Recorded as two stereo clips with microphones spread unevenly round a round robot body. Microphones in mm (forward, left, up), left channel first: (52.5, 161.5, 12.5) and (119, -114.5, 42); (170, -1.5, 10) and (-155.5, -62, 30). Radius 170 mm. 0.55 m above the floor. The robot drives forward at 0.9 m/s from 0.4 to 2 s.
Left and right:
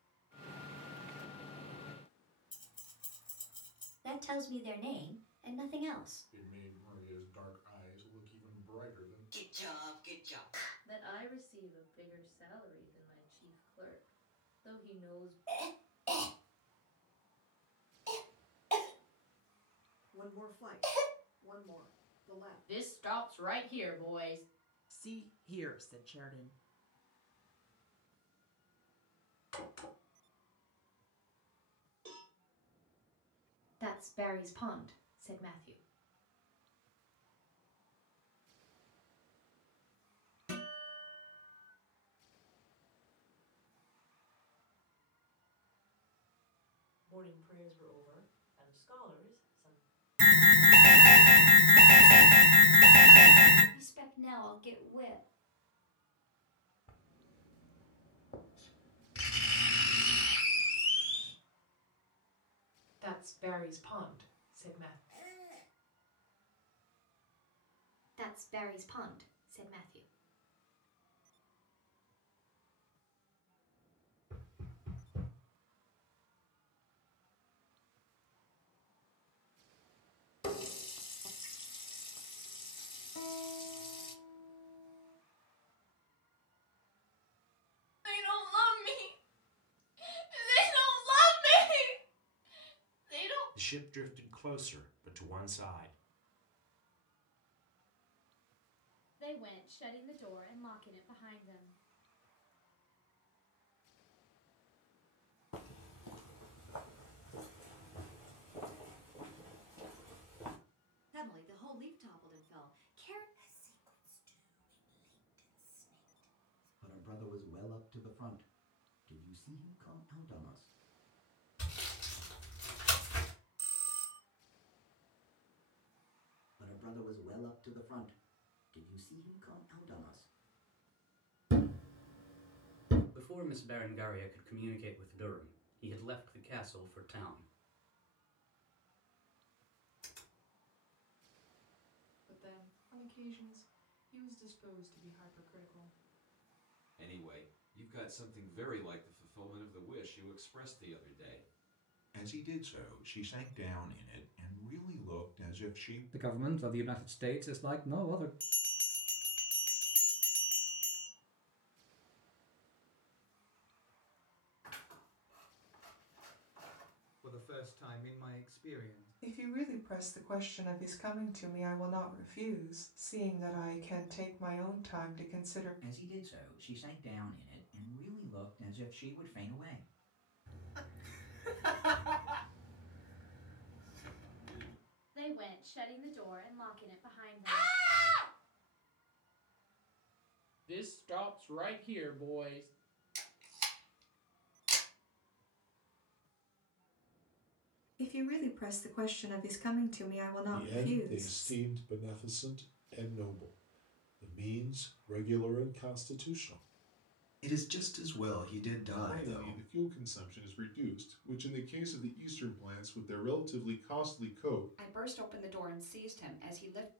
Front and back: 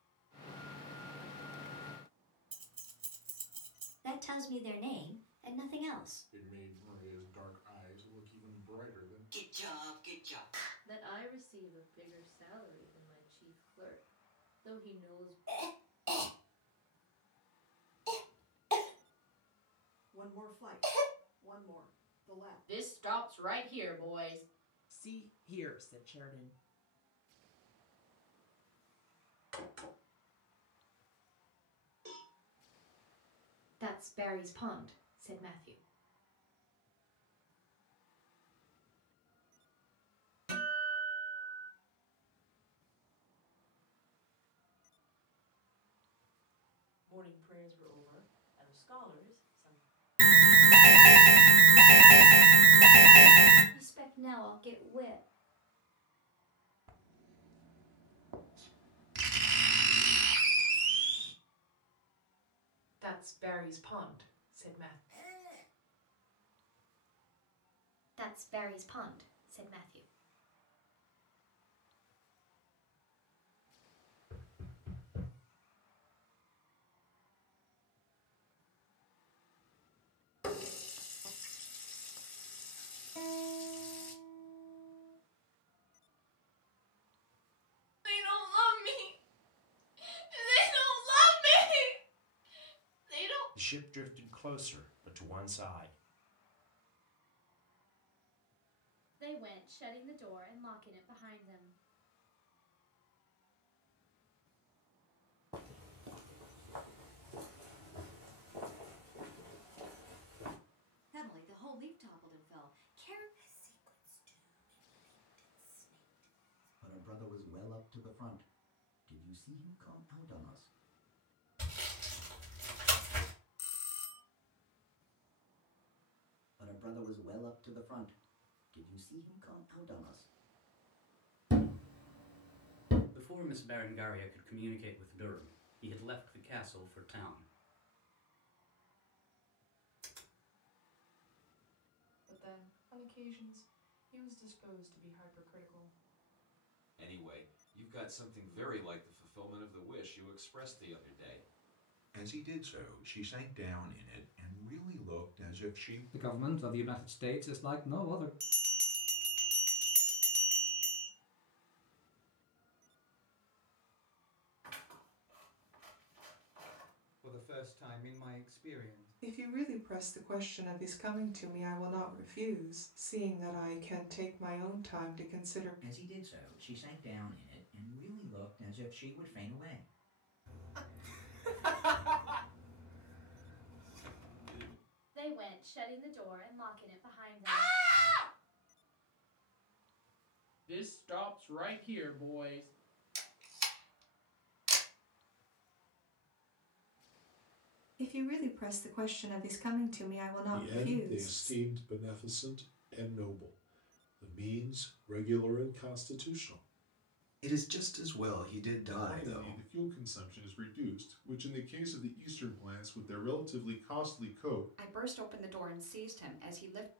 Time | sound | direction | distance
2.5 | keys jangling | 165° left | 0.5 m
4.0 | a woman speaking | 155° right | 1.2 m
6.3 | a man speaking | 170° left | 1.4 m
9.3 | singing | 175° left | 0.9 m
10.8 | a woman speaking | 175° left | 1.3 m
15.5 | a cough | straight behind | 1.5 m
20.1 | a woman speaking | 130° left | 1.2 m
22.7 | a woman speaking | 170° left | 1.9 m
24.9 | a woman speaking | 30° left | 0.7 m
29.5 | a crack | 145° left | 1.8 m
32.0 | a cowbell | 120° right | 1.8 m
33.8 | a woman speaking | 170° left | 1.1 m
40.5 | a guitar | 145° right | 1.7 m
47.1 | a woman speaking | 165° right | 2 m
50.2 | an alarm | 145° right | 0.9 m
53.7 | a woman speaking | 130° left | 1.6 m
56.9 | writing | 170° left | 0.6 m
63.0 | a woman speaking | 155° right | 2 m
65.1 | a squeak | 150° left | 1.3 m
68.2 | a woman speaking | 125° right | 1.0 m
74.3 | knocking | 140° right | 2.5 m
80.4 | a running tap | 85° left | 0.5 m
83.2 | a guitar | 135° left | 1.2 m
88.0 | crying | 170° left | 1.2 m
93.5 | a man speaking | 110° right | 0.7 m
99.2 | a woman speaking | 145° left | 0.9 m
105.5 | footsteps | 120° left | 0.6 m
111.1 | a woman speaking | 120° right | 1.4 m
113.3 | whispering | 150° right | 0.9 m
116.8 | a man speaking | 160° left | 2.5 m
121.6 | sawing | 145° left | 1.7 m
123.6 | a bell | 30° right | 0.5 m
126.6 | a man speaking | 155° left | 1.9 m
131.5 | a thud | 115° right | 1.0 m
133.1 | a man speaking | 125° right | 1.3 m
140.0 | a finger snap | 160° left | 1.7 m
142.3 | a woman speaking | 145° right | 2.5 m
147.0 | a man speaking | 150° right | 1.5 m
152.1 | a man speaking | 145° left | 0.8 m
156.1 | a man speaking | 15° right | 0.8 m
158.4 | a bell | 170° left | 0.9 m
164.6 | scissors | 165° right | 2.5 m
167.2 | a man speaking | 130° left | 1.0 m
169.2 | a woman speaking | 160° left | 0.6 m
175.8 | a man speaking | 160° left | 1.3 m
180.5 | laughter | 140° right | 1.0 m
185.2 | a woman speaking | 150° right | 2 m
187.4 | a scream | 165° right | 2 m
190.7 | a woman speaking | 80° right | 1.2 m
193.2 | a camera shutter | 125° right | 0.9 m
198.0 | a woman speaking | 130° left | 1.3 m
200.5 | a man speaking | 120° right | 2.0 m
207.4 | a man speaking | 150° left | 0.9 m
209.1 | a man speaking | 110° left | 1.0 m
214.8 | a woman speaking | 140° right | 0.9 m